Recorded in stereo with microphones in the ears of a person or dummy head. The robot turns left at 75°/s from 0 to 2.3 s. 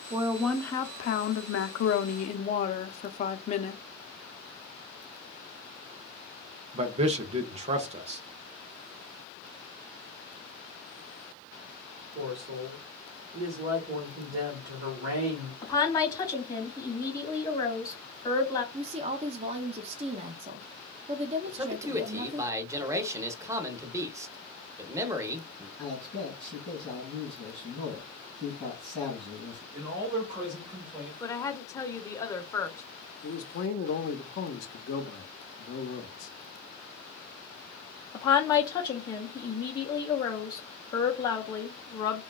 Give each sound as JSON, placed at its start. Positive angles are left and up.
{"t": 0.1, "sound": "a woman speaking", "azimuth_deg": -150, "distance_m": 0.5}
{"t": 6.7, "sound": "a man speaking", "side_deg": -35, "distance_m": 0.6}
{"t": 12.2, "sound": "a woman speaking", "side_deg": -40, "distance_m": 1.3}
{"t": 15.6, "sound": "a woman speaking", "side_deg": 20, "distance_m": 1.4}
{"t": 18.7, "sound": "a woman speaking", "side_deg": -35, "distance_m": 0.5}
{"t": 21.5, "sound": "a man speaking", "side_deg": -20, "distance_m": 0.7}
{"t": 25.8, "sound": "a man speaking", "side_deg": 5, "distance_m": 2.0}
{"t": 29.7, "sound": "a man speaking", "side_deg": -15, "distance_m": 1.2}
{"t": 31.2, "sound": "a woman speaking", "side_deg": 15, "distance_m": 0.7}
{"t": 33.2, "sound": "a man speaking", "side_deg": 55, "distance_m": 0.7}
{"t": 38.1, "sound": "a woman speaking", "side_deg": 20, "distance_m": 0.5}